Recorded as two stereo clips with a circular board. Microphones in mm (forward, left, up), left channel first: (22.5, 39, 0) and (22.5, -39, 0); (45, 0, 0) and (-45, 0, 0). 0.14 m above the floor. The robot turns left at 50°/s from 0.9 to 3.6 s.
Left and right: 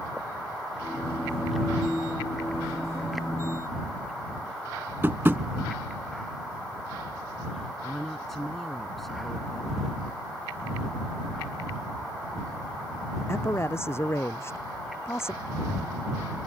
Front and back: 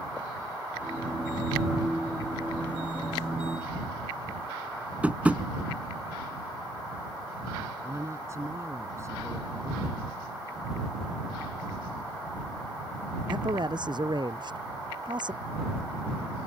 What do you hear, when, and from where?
5.0 s tapping: 120° right
7.8 s a man speaking: 175° left
13.3 s a man speaking: 145° left